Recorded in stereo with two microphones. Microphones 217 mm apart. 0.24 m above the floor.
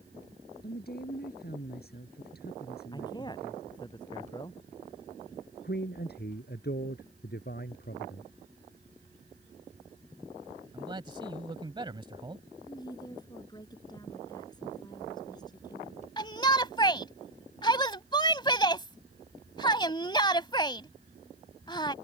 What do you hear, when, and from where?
0.6 s a woman speaking: 50° left (ahead or behind)
2.9 s a man speaking: 20° left (ahead or behind)
5.6 s a man speaking: 55° left (ahead or behind)
10.7 s a man speaking: 25° right (ahead or behind)
12.7 s a woman speaking: 20° left (ahead or behind)
16.2 s a shout: 20° left (ahead or behind)